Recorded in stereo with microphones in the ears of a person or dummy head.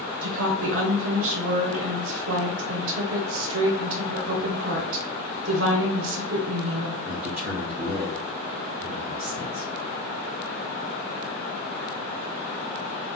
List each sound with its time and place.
0.2 s a woman speaking: 75° right (ahead or behind), 1.0 m
7.0 s a man speaking: 55° right (ahead or behind), 2.5 m